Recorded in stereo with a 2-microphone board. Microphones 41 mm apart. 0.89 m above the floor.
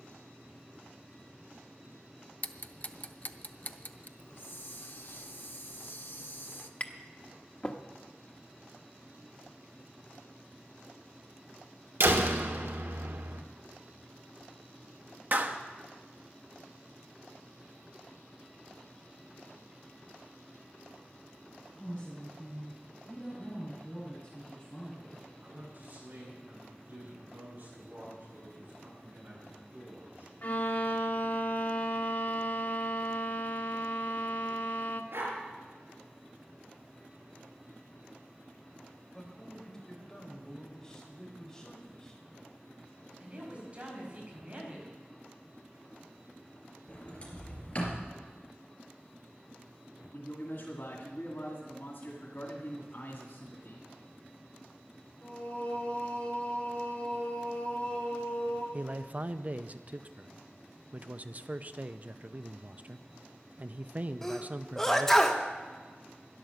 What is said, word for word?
Gilgamesh revived, he realized that the monsters regarded him with eyes of sympathy. He lay five days at Tewkesbury, which was his first stage after leaving Gloucester, and he feigned by some precaution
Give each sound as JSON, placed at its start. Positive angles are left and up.
{"t": 2.4, "sound": "ticking", "side_deg": 45, "distance_m": 0.6}
{"t": 4.2, "sound": "a hiss", "side_deg": 65, "distance_m": 0.8}
{"t": 6.8, "sound": "tapping", "side_deg": 30, "distance_m": 0.9}
{"t": 12.0, "sound": "a door slam", "side_deg": -80, "distance_m": 1.6}
{"t": 15.3, "sound": "a clap", "side_deg": -50, "distance_m": 1.0}
{"t": 21.8, "sound": "a woman speaking", "side_deg": 20, "distance_m": 7.5}
{"t": 25.4, "sound": "a man speaking", "side_deg": -45, "distance_m": 7.5}
{"t": 30.4, "sound": "a violin", "side_deg": 45, "distance_m": 1.0}
{"t": 35.1, "sound": "a dog barking", "side_deg": -75, "distance_m": 5.0}
{"t": 39.1, "sound": "a man speaking", "side_deg": 15, "distance_m": 4.5}
{"t": 43.2, "sound": "a woman speaking", "side_deg": -35, "distance_m": 5.0}
{"t": 46.9, "sound": "a sliding door", "side_deg": 30, "distance_m": 3.5}
{"t": 50.1, "sound": "a man speaking", "side_deg": 55, "distance_m": 2.0}
{"t": 55.2, "sound": "singing", "side_deg": 35, "distance_m": 6.5}
{"t": 58.7, "sound": "a man speaking", "side_deg": -40, "distance_m": 0.5}
{"t": 64.2, "sound": "a sneeze", "side_deg": 10, "distance_m": 0.9}